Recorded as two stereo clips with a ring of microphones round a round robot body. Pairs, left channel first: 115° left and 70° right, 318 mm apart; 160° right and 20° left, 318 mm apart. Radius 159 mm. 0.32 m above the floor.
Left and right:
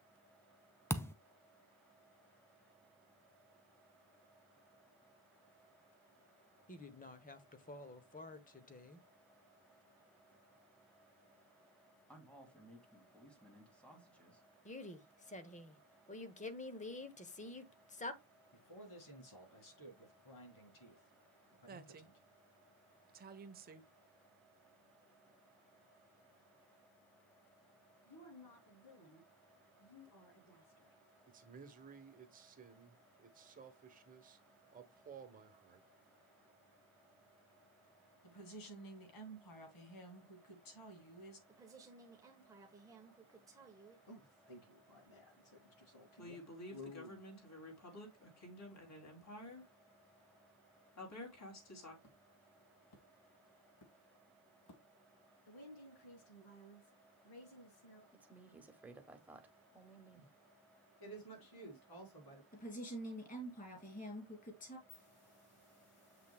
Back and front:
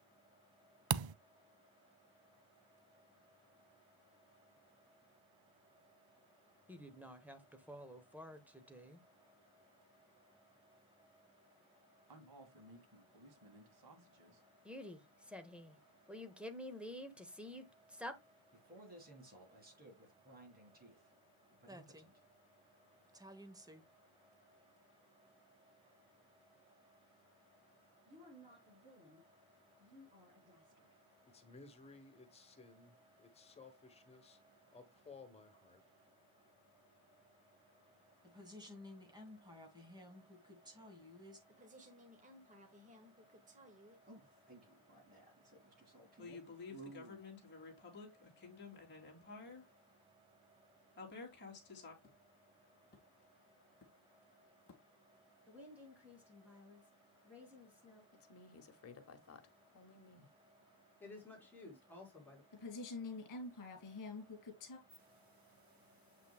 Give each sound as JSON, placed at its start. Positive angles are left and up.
{"t": 0.9, "sound": "a thud", "azimuth_deg": 30, "distance_m": 0.5}
{"t": 6.7, "sound": "a woman speaking", "azimuth_deg": 100, "distance_m": 0.9}
{"t": 12.1, "sound": "a man speaking", "azimuth_deg": 25, "distance_m": 2.5}
{"t": 14.7, "sound": "a woman speaking", "azimuth_deg": 105, "distance_m": 0.9}
{"t": 18.5, "sound": "a man speaking", "azimuth_deg": 85, "distance_m": 4.0}
{"t": 21.7, "sound": "a woman speaking", "azimuth_deg": -45, "distance_m": 0.9}
{"t": 28.1, "sound": "a woman speaking", "azimuth_deg": 90, "distance_m": 4.5}
{"t": 31.3, "sound": "a man speaking", "azimuth_deg": -105, "distance_m": 1.3}
{"t": 38.2, "sound": "a woman speaking", "azimuth_deg": 100, "distance_m": 3.0}
{"t": 41.5, "sound": "a woman speaking", "azimuth_deg": -5, "distance_m": 1.3}
{"t": 44.1, "sound": "a man speaking", "azimuth_deg": 90, "distance_m": 6.0}
{"t": 46.2, "sound": "a woman speaking", "azimuth_deg": 145, "distance_m": 3.0}
{"t": 52.0, "sound": "footsteps", "azimuth_deg": 135, "distance_m": 3.0}
{"t": 55.5, "sound": "a woman speaking", "azimuth_deg": 105, "distance_m": 4.0}
{"t": 58.1, "sound": "a woman speaking", "azimuth_deg": -150, "distance_m": 1.2}
{"t": 61.0, "sound": "a woman speaking", "azimuth_deg": 120, "distance_m": 4.0}
{"t": 62.5, "sound": "a woman speaking", "azimuth_deg": 175, "distance_m": 3.0}
{"t": 64.9, "sound": "a hiss", "azimuth_deg": 85, "distance_m": 6.5}